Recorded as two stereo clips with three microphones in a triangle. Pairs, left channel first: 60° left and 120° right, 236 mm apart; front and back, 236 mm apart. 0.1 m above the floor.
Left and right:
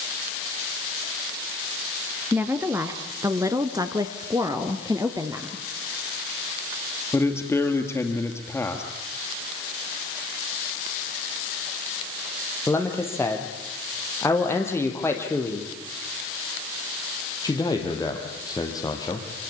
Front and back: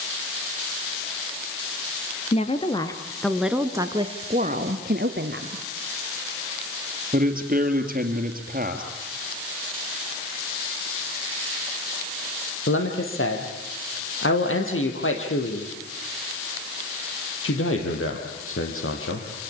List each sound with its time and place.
2.3 s a woman speaking: 40° right, 1.6 m; by 5.6 s 165° left, 2 m
7.1 s a man speaking: 135° left, 2.5 m
12.7 s a man speaking: 20° right, 3.5 m
17.4 s a man speaking: 15° right, 4 m